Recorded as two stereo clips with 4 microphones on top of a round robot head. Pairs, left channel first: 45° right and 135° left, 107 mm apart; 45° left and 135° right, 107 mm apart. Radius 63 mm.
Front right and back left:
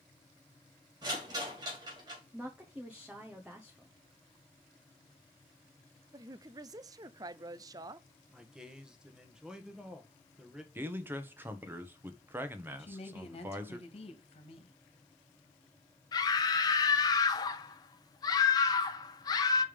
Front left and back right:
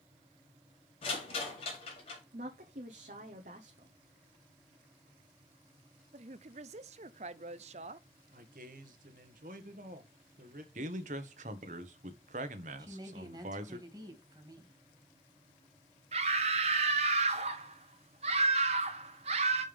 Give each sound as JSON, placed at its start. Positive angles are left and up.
{"t": 1.0, "sound": "a rattle", "azimuth_deg": 80, "distance_m": 4.0}
{"t": 2.3, "sound": "a woman speaking", "azimuth_deg": -140, "distance_m": 1.0}
{"t": 6.1, "sound": "a woman speaking", "azimuth_deg": -165, "distance_m": 0.6}
{"t": 8.3, "sound": "a man speaking", "azimuth_deg": -140, "distance_m": 1.4}
{"t": 10.8, "sound": "a man speaking", "azimuth_deg": -150, "distance_m": 1.2}
{"t": 12.8, "sound": "a woman speaking", "azimuth_deg": -80, "distance_m": 1.7}
{"t": 16.1, "sound": "a scream", "azimuth_deg": -100, "distance_m": 1.4}